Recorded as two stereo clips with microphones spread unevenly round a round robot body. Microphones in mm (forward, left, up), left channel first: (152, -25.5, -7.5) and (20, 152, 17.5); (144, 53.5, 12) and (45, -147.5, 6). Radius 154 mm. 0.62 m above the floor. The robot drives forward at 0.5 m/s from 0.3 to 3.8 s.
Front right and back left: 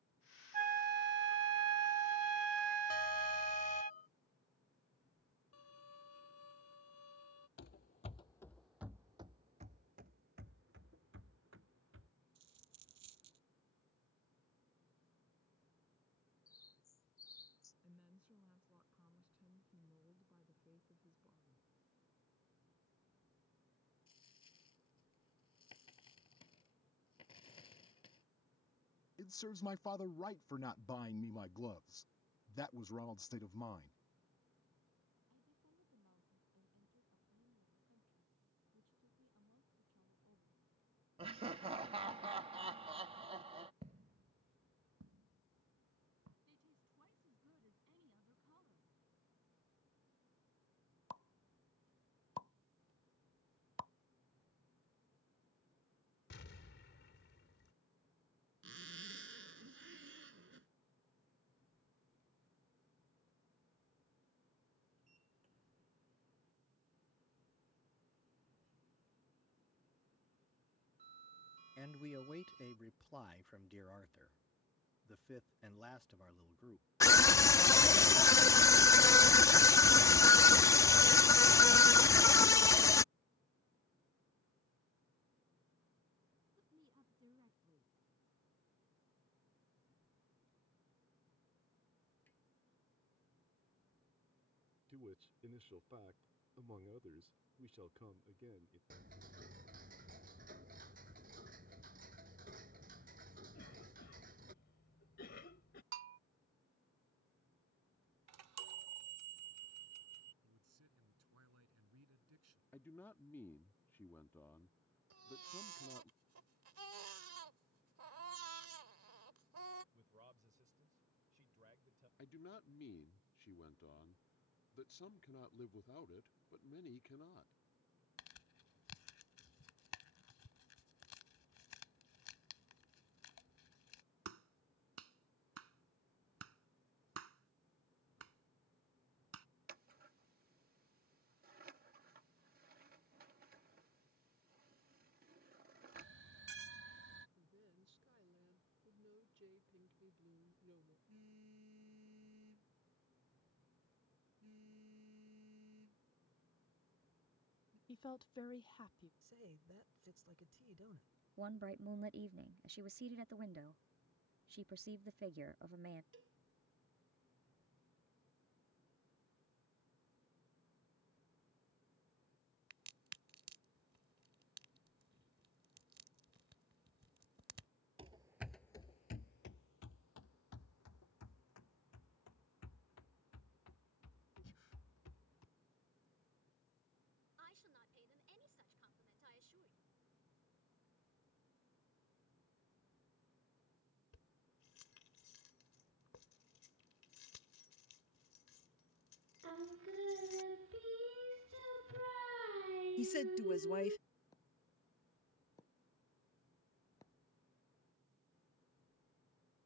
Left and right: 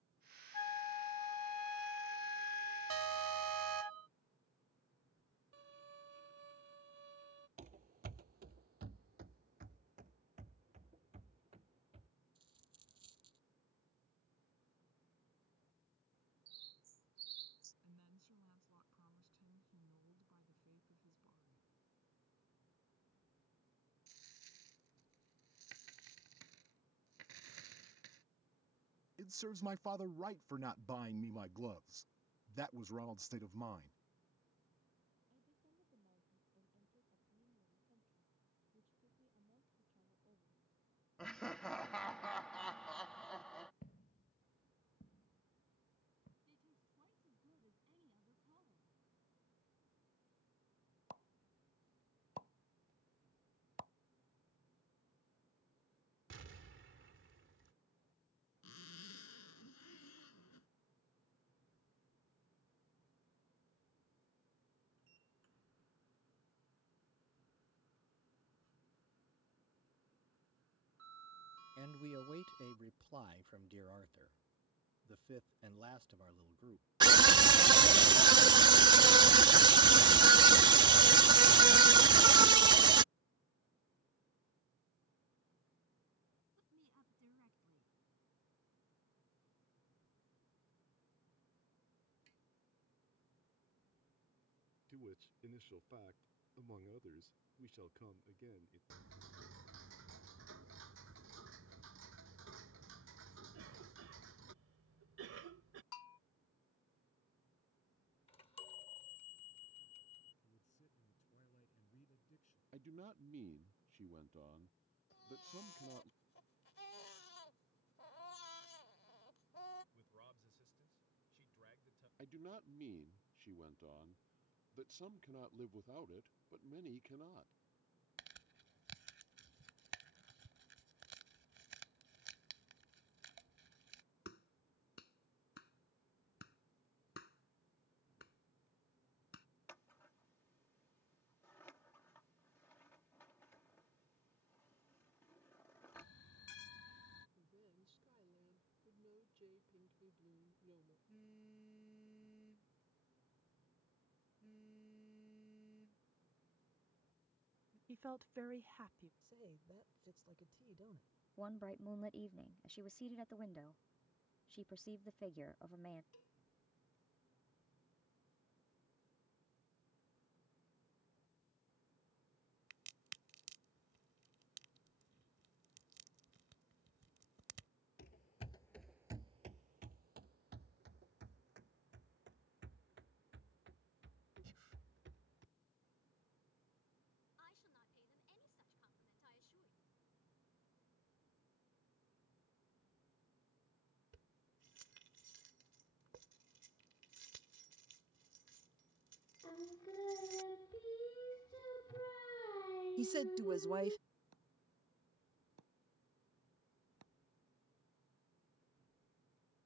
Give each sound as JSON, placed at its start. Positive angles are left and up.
{"t": 0.5, "sound": "a flute", "azimuth_deg": 70}
{"t": 2.9, "sound": "an alarm", "azimuth_deg": -115}
{"t": 5.5, "sound": "a violin", "azimuth_deg": -80}
{"t": 7.6, "sound": "running footsteps", "azimuth_deg": -75}
{"t": 12.3, "sound": "a dropped coin", "azimuth_deg": 170}
{"t": 16.5, "sound": "a bird", "azimuth_deg": -135}
{"t": 17.8, "sound": "a woman speaking", "azimuth_deg": -150}
{"t": 24.1, "sound": "a dropped coin", "azimuth_deg": -130}
{"t": 29.2, "sound": "a man speaking", "azimuth_deg": -70}
{"t": 35.3, "sound": "a woman speaking", "azimuth_deg": 175}
{"t": 41.2, "sound": "laughter", "azimuth_deg": 150}
{"t": 43.8, "sound": "footsteps", "azimuth_deg": 95}
{"t": 46.5, "sound": "a woman speaking", "azimuth_deg": 170}
{"t": 51.1, "sound": "a pop", "azimuth_deg": 180}
{"t": 56.3, "sound": "an explosion", "azimuth_deg": -95}
{"t": 58.6, "sound": "a zipper", "azimuth_deg": 100}
{"t": 65.0, "sound": "a sliding door", "azimuth_deg": -165}
{"t": 71.8, "sound": "a man speaking", "azimuth_deg": -125}
{"t": 77.0, "sound": "a scream", "azimuth_deg": -85}
{"t": 86.6, "sound": "a woman speaking", "azimuth_deg": -155}
{"t": 92.3, "sound": "tapping", "azimuth_deg": -140}
{"t": 94.9, "sound": "a man speaking", "azimuth_deg": -165}
{"t": 98.9, "sound": "ticking", "azimuth_deg": -170}
{"t": 103.5, "sound": "a cough", "azimuth_deg": -110}
{"t": 105.9, "sound": "a bell", "azimuth_deg": 95}
{"t": 108.3, "sound": "a chime", "azimuth_deg": 135}
{"t": 110.4, "sound": "a man speaking", "azimuth_deg": 130}
{"t": 112.7, "sound": "a man speaking", "azimuth_deg": -120}
{"t": 115.1, "sound": "a baby crying", "azimuth_deg": 120}
{"t": 119.9, "sound": "a man speaking", "azimuth_deg": -165}
{"t": 122.2, "sound": "a man speaking", "azimuth_deg": -70}
{"t": 128.2, "sound": "crumpling", "azimuth_deg": -80}
{"t": 134.2, "sound": "a clap", "azimuth_deg": 125}
{"t": 139.7, "sound": "scissors", "azimuth_deg": 140}
{"t": 145.9, "sound": "a bell", "azimuth_deg": 105}
{"t": 147.4, "sound": "a woman speaking", "azimuth_deg": 175}
{"t": 151.1, "sound": "a phone buzzing", "azimuth_deg": 155}
{"t": 157.9, "sound": "a woman speaking", "azimuth_deg": -50}
{"t": 159.2, "sound": "a man speaking", "azimuth_deg": 170}
{"t": 161.4, "sound": "a woman speaking", "azimuth_deg": 150}
{"t": 166.1, "sound": "a cowbell", "azimuth_deg": 100}
{"t": 172.7, "sound": "a crack", "azimuth_deg": -170}
{"t": 178.0, "sound": "running footsteps", "azimuth_deg": 80}
{"t": 184.4, "sound": "breathing", "azimuth_deg": -100}
{"t": 187.4, "sound": "a woman speaking", "azimuth_deg": 100}
{"t": 194.1, "sound": "keys jangling", "azimuth_deg": -90}
{"t": 199.4, "sound": "singing", "azimuth_deg": 135}
{"t": 203.0, "sound": "a woman speaking", "azimuth_deg": -55}
{"t": 204.3, "sound": "a pop", "azimuth_deg": -135}